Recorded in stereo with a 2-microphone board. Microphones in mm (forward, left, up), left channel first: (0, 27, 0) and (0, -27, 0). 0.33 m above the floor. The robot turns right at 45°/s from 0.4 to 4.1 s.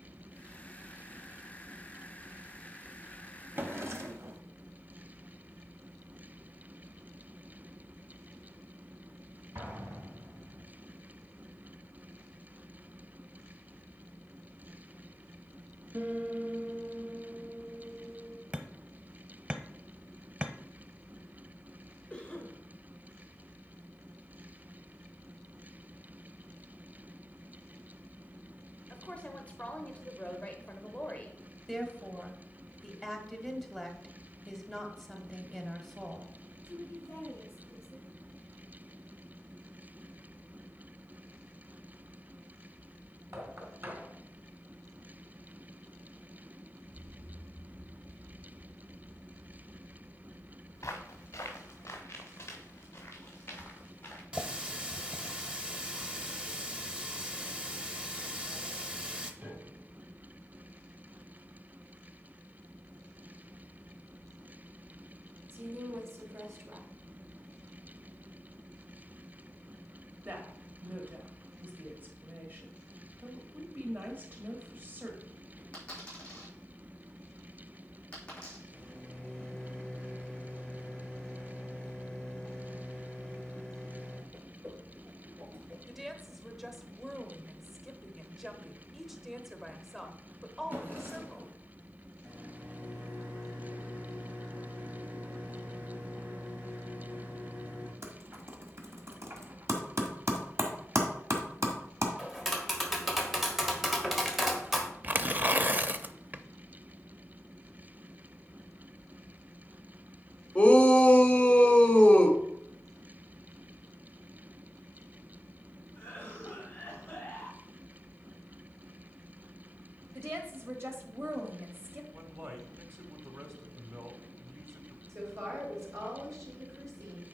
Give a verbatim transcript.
Of course, I went sprawling into the road right in front of the lorry. Therefore, the active intellect is not something in our soul. It would be very exclusive. Dealing with suppressed wrath. That, no doubt, is the explanation. But it would be nice to know for certain. The dances were just whirling and skipping and jumping, each dancer by himself, but all in a circle. The dances were just whirling and skipping. One light, mix it with the rest of the milk, and use it to... So far, it was all as she could perceive.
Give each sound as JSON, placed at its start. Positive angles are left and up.
{"t": 3.5, "sound": "a drawer", "side_deg": -40, "distance_m": 0.7}
{"t": 9.6, "sound": "an explosion", "side_deg": -65, "distance_m": 1.9}
{"t": 15.9, "sound": "a piano", "side_deg": -45, "distance_m": 1.2}
{"t": 18.5, "sound": "hammering", "side_deg": -25, "distance_m": 0.8}
{"t": 22.1, "sound": "a cough", "side_deg": 20, "distance_m": 1.5}
{"t": 28.9, "sound": "a woman speaking", "side_deg": 25, "distance_m": 1.0}
{"t": 31.7, "sound": "a woman speaking", "side_deg": -5, "distance_m": 1.2}
{"t": 36.6, "sound": "a woman speaking", "side_deg": 50, "distance_m": 4.5}
{"t": 43.3, "sound": "knocking", "side_deg": -55, "distance_m": 3.0}
{"t": 46.9, "sound": "an explosion", "side_deg": -50, "distance_m": 3.0}
{"t": 50.8, "sound": "footsteps", "side_deg": 60, "distance_m": 1.9}
{"t": 54.3, "sound": "a running tap", "side_deg": -20, "distance_m": 0.8}
{"t": 59.4, "sound": "a piano", "side_deg": -40, "distance_m": 3.0}
{"t": 65.5, "sound": "a woman speaking", "side_deg": -50, "distance_m": 2.0}
{"t": 70.2, "sound": "a woman speaking", "side_deg": -35, "distance_m": 1.6}
{"t": 75.7, "sound": "a dropped coin", "side_deg": 25, "distance_m": 5.0}
{"t": 78.7, "sound": "a microwave", "side_deg": 15, "distance_m": 0.9}
{"t": 84.3, "sound": "a whoosh", "side_deg": -35, "distance_m": 3.0}
{"t": 85.9, "sound": "a woman speaking", "side_deg": -5, "distance_m": 0.9}
{"t": 90.7, "sound": "a drawer", "side_deg": -40, "distance_m": 2.0}
{"t": 92.2, "sound": "a microwave", "side_deg": -25, "distance_m": 2.0}
{"t": 98.0, "sound": "typing on a keyboard", "side_deg": -60, "distance_m": 1.6}
{"t": 102.2, "sound": "tapping", "side_deg": -5, "distance_m": 1.4}
{"t": 105.0, "sound": "tearing paper", "side_deg": -35, "distance_m": 0.5}
{"t": 110.5, "sound": "a shout", "side_deg": 25, "distance_m": 1.1}
{"t": 116.0, "sound": "a cough", "side_deg": 30, "distance_m": 1.6}
{"t": 120.2, "sound": "a woman speaking", "side_deg": -50, "distance_m": 1.3}
{"t": 122.1, "sound": "a man speaking", "side_deg": -45, "distance_m": 1.5}
{"t": 125.1, "sound": "a woman speaking", "side_deg": -65, "distance_m": 4.5}